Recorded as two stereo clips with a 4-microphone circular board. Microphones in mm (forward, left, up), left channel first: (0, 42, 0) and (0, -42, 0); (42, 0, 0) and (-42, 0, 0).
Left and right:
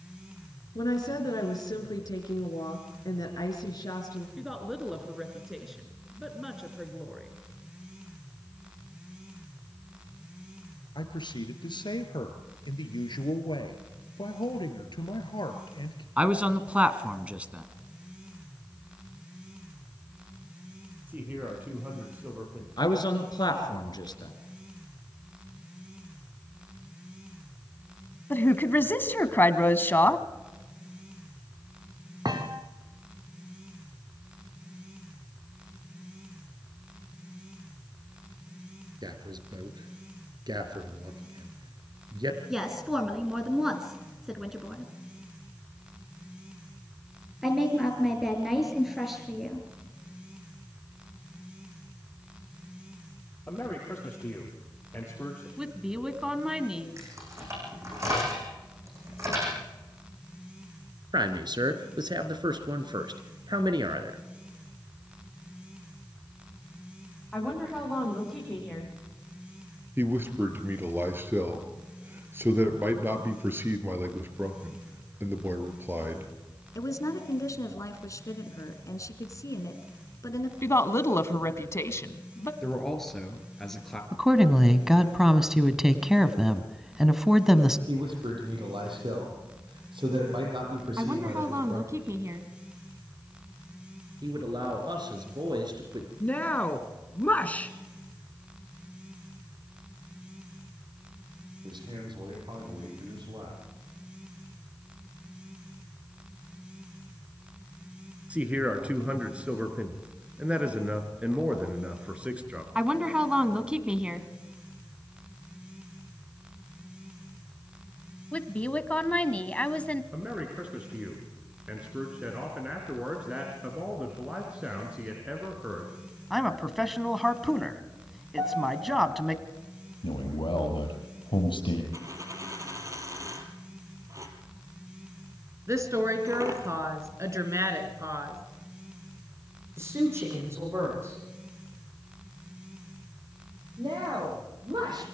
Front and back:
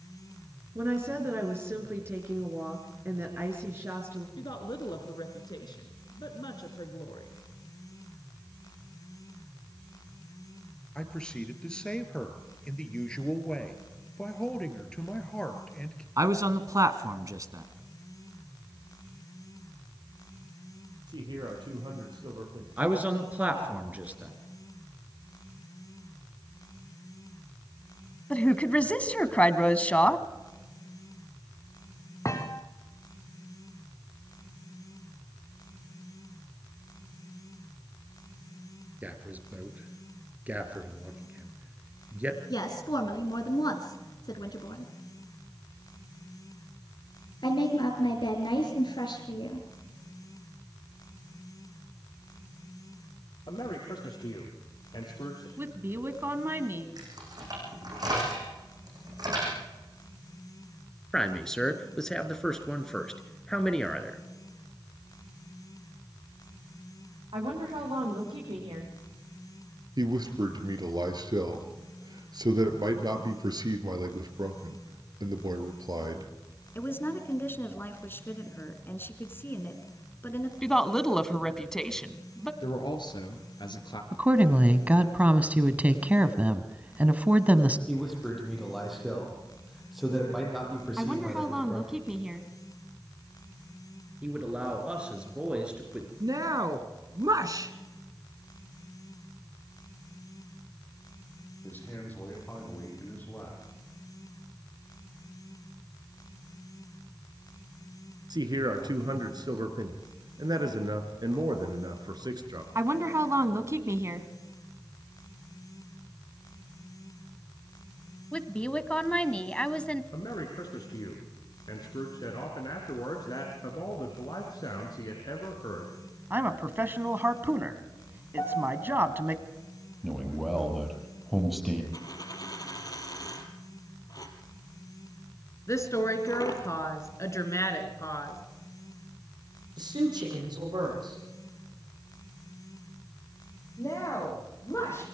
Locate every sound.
0.8 s a woman speaking: 120° left, 3 m
4.4 s a woman speaking: 5° right, 2 m
10.9 s a man speaking: 80° left, 2.5 m
16.2 s a man speaking: 160° right, 1.4 m
21.1 s a man speaking: 155° right, 5.5 m
22.8 s a man speaking: 110° left, 3 m
28.3 s a woman speaking: 55° left, 1.1 m
32.2 s a thud: 50° right, 3 m
39.0 s a man speaking: 110° right, 2.5 m
42.5 s a woman speaking: 5° right, 2 m
47.4 s a woman speaking: 5° right, 3 m
53.5 s a man speaking: 15° left, 4.5 m
55.6 s a woman speaking: 160° right, 1.4 m
57.0 s keys jangling: 145° right, 9 m
61.1 s a man speaking: 85° right, 2 m
67.3 s a woman speaking: 175° left, 8 m
70.0 s a man speaking: 150° right, 2.5 m
76.8 s a woman speaking: 55° left, 2.5 m
80.6 s a woman speaking: 80° left, 1.2 m
82.6 s a man speaking: 5° left, 3 m
84.1 s a woman speaking: 165° right, 1.0 m
87.9 s a man speaking: 90° right, 7 m
91.0 s a woman speaking: 100° right, 1.2 m
94.2 s a man speaking: 105° right, 3.5 m
96.2 s a woman speaking: 160° left, 1.7 m
101.6 s a man speaking: 70° right, 8 m
108.3 s a man speaking: 165° right, 3 m
112.8 s a woman speaking: 160° right, 1.5 m
118.3 s a woman speaking: 50° left, 1.0 m
120.1 s a man speaking: 20° right, 3 m
126.3 s a man speaking: 175° right, 1.2 m
128.4 s a piano: 45° right, 5 m
130.0 s a man speaking: 90° left, 5.5 m
131.9 s a dropped coin: 40° right, 2.5 m
135.7 s a woman speaking: 45° right, 3 m
139.8 s a man speaking: 150° right, 8 m
143.8 s a woman speaking: 60° right, 8 m